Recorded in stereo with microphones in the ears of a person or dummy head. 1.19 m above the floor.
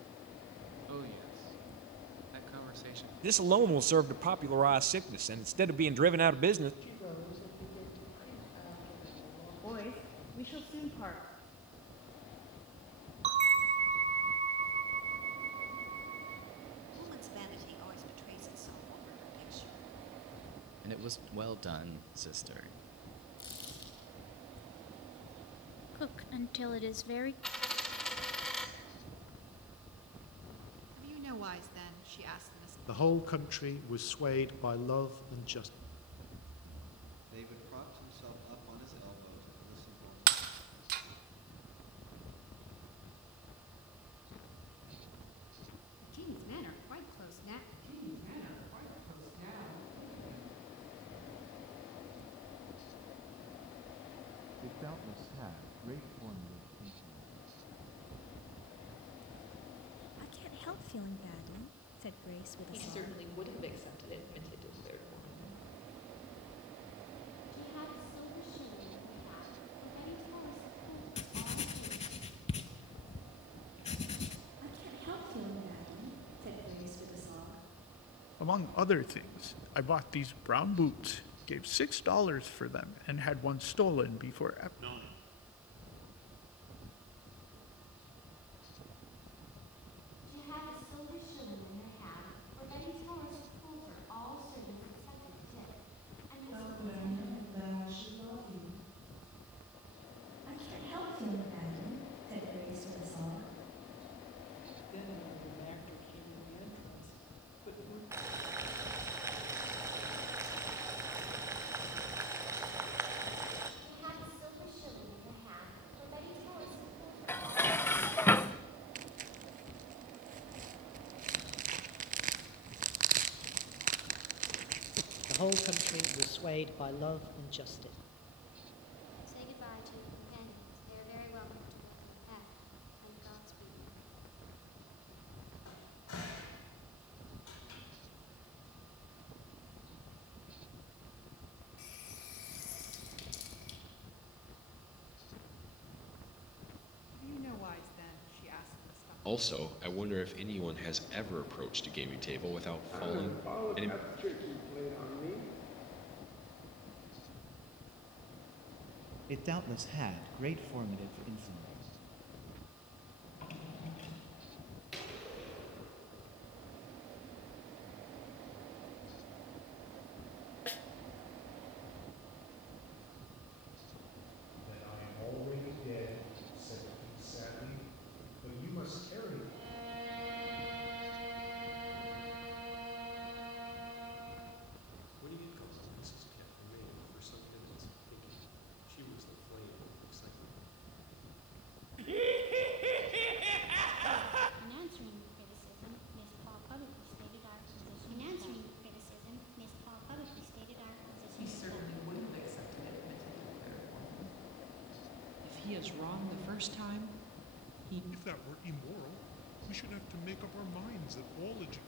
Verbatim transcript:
Oh, yes. That conversation. This alone will serve to popularize sickness, and instead of being driven out of business. She rose and began to creep out of her voice. We shall soon part. Woman's vanity always betrays itself over her picture. And it was well done, sister. Cook until it is very... Have you no wise then? She asked the mistress. The whole country was swayed by love and justice. David propped himself up on his elbow to listen for... The king's men are quite close now. The king's men are quite close now. They doubtless have great forms of thinking. I can't help feeling badly, said Grace with a sigh. He certainly would have accepted it, admitted his third woman. He had a silver shilling in her hat, and any smallest pulled all through. I can't help feeling badly, said Grace with a sigh. Among other things, I bought these brown boots, gave six dollars for them, and had one stolen before Ep- Nine. The whole country was swayed by love and justice. Say goodbye to your companions. They are very welcome to welcome back, and Godspeed. You know wise then, she asked the stuff. Also, I wonder if anyone has ever approached a gaming table without falling. And it It doubtless had great formative influence. That I am already dead, said the king sadly, but you must carry me. When you get called Missus kept remaining for some minutes thinking. She was the flame of excitement. In answering criticism, Miss Paul publicly stated our position. In answering criticism, Miss Paul publicly stated our position. He certainly would have accepted it, admitted the third woman. If he is wrong the first time, he... If that were immoral, we should have to make up our minds that all education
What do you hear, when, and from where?
0.9 s a man speaking: 80° right, 1.4 m
3.2 s a man speaking: 45° right (ahead or behind), 0.6 m
6.8 s a woman speaking: 25° left (ahead or behind), 5 m
9.6 s a woman speaking: 10° left (ahead or behind), 2.5 m
13.2 s a bell: 40° right (ahead or behind), 3 m
17.0 s a woman speaking: 75° right (ahead or behind), 3 m
20.8 s a man speaking: 65° right (ahead or behind), 0.7 m
23.4 s crumpling: 20° left (ahead or behind), 3 m
25.9 s a woman speaking: 60° left (ahead or behind), 0.6 m
27.4 s a dropped coin: centre (ahead or behind), 2 m
31.0 s a woman speaking: 75° right (ahead or behind), 1.6 m
32.9 s a man speaking: 75° left (ahead or behind), 1.0 m
35.8 s running footsteps: 70° right (ahead or behind), 3 m; by 37.2 s 60° right (ahead or behind), 4 m
37.3 s a man speaking: 65° right (ahead or behind), 3.5 m
40.3 s breaking glass: 50° right (ahead or behind), 1.3 m
46.0 s a woman speaking: 75° left (ahead or behind), 2.5 m
47.7 s a woman speaking: 45° right (ahead or behind), 9 m
54.6 s a man speaking: 20° right (ahead or behind), 1.0 m
60.2 s a woman speaking: 60° left (ahead or behind), 1.0 m
62.7 s a woman speaking: 30° left (ahead or behind), 4 m
67.5 s a woman speaking: 75° left (ahead or behind), 2.5 m
71.2 s writing: 30° left (ahead or behind), 0.9 m
74.6 s a woman speaking: 55° right (ahead or behind), 3.5 m
78.4 s a man speaking: 60° left (ahead or behind), 0.6 m
84.8 s a man speaking: 60° right (ahead or behind), 1.2 m
90.3 s a woman speaking: 15° left (ahead or behind), 9 m
96.5 s a woman speaking: 20° right (ahead or behind), 9 m
100.5 s a woman speaking: 15° right (ahead or behind), 7.5 m
104.9 s a woman speaking: 30° left (ahead or behind), 3.5 m
108.1 s boiling: 15° right (ahead or behind), 1.7 m
113.8 s a woman speaking: 20° right (ahead or behind), 6.5 m
117.3 s dishes clattering: 10° left (ahead or behind), 0.5 m
119.0 s tearing paper: 40° right (ahead or behind), 0.7 m
125.3 s a man speaking: 35° left (ahead or behind), 1.2 m
129.3 s a woman speaking: 75° left (ahead or behind), 3 m
135.7 s a cupboard door: 75° left (ahead or behind), 5 m
141.8 s a running tap: 65° left (ahead or behind), 2 m
147.1 s a woman speaking: 40° left (ahead or behind), 2 m
149.2 s a man speaking: centre (ahead or behind), 1.6 m
152.9 s a man speaking: 5° left (ahead or behind), 3.5 m
159.3 s a man speaking: 45° right (ahead or behind), 1.3 m
163.2 s a drawer: 35° left (ahead or behind), 2.5 m
164.9 s a gunshot: 5° right (ahead or behind), 10 m
170.7 s a snare drum: 5° left (ahead or behind), 0.9 m
174.6 s a man speaking: 30° left (ahead or behind), 5 m
179.5 s a violin: 30° right (ahead or behind), 8 m
185.2 s a man speaking: 85° left, 4.5 m
192.0 s laughter: 35° right (ahead or behind), 1.3 m
194.6 s a woman speaking: 30° right (ahead or behind), 2.5 m
198.1 s a woman speaking: 40° right (ahead or behind), 3.5 m
201.4 s a woman speaking: 85° left, 8 m
205.4 s a woman speaking: 65° right (ahead or behind), 2.5 m
208.1 s a man speaking: 50° left (ahead or behind), 1.3 m